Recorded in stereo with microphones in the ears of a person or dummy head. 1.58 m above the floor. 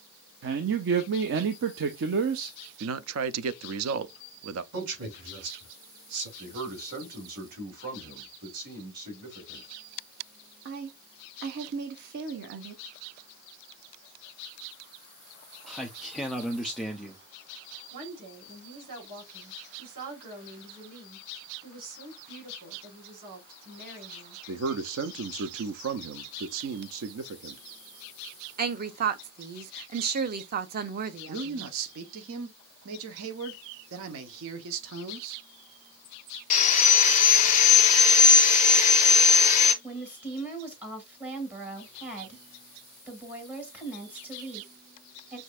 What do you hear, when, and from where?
0.4 s a man speaking: 55° right (ahead or behind), 0.6 m
2.8 s a man speaking: 75° right (ahead or behind), 0.6 m
4.7 s a man speaking: 60° right (ahead or behind), 3 m
6.4 s a man speaking: 50° right (ahead or behind), 3 m
10.7 s a woman speaking: 55° right (ahead or behind), 0.8 m
15.7 s a man speaking: centre (ahead or behind), 0.6 m
17.9 s a woman speaking: 45° right (ahead or behind), 3.5 m
24.5 s a man speaking: 65° right (ahead or behind), 0.5 m
28.6 s a woman speaking: 45° right (ahead or behind), 0.8 m
31.3 s a man speaking: 75° right (ahead or behind), 0.9 m
36.5 s sawing: 45° left (ahead or behind), 1.1 m
39.8 s a woman speaking: 10° right (ahead or behind), 2.5 m